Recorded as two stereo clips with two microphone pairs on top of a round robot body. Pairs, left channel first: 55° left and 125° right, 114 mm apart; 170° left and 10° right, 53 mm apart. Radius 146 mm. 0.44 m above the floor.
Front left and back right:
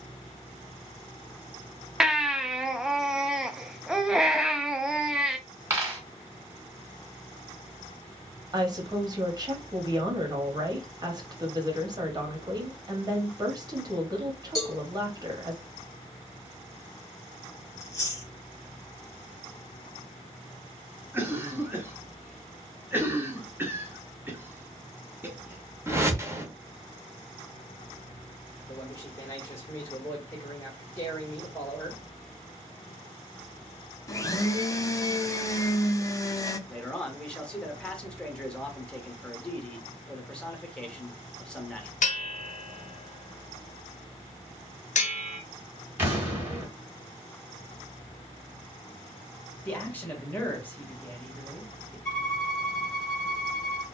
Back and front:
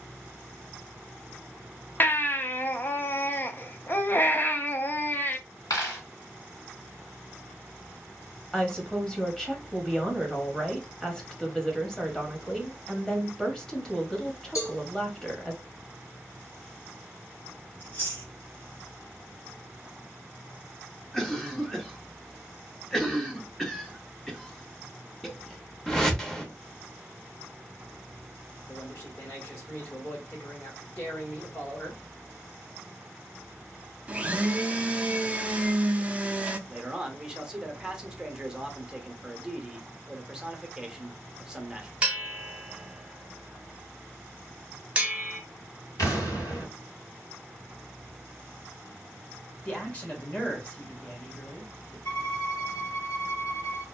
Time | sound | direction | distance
2.0 | a baby crying | 135° left | 0.6 m
5.7 | a dropped coin | 165° left | 1.4 m
8.5 | a woman speaking | 95° right | 1.2 m
14.6 | a cowbell | 145° left | 1.3 m
17.8 | chewing | 120° left | 0.5 m
21.1 | a cough | 65° right | 0.8 m
25.9 | a whoosh | 85° right | 1.0 m
28.7 | a man speaking | 110° left | 1.4 m
34.1 | a blender | 15° left | 0.6 m
36.7 | a man speaking | 5° right | 1.0 m
42.0 | a bell | 60° left | 0.7 m
46.0 | an explosion | 160° left | 1.2 m
49.6 | a man speaking | 105° left | 1.5 m
52.0 | a violin | 90° left | 1.8 m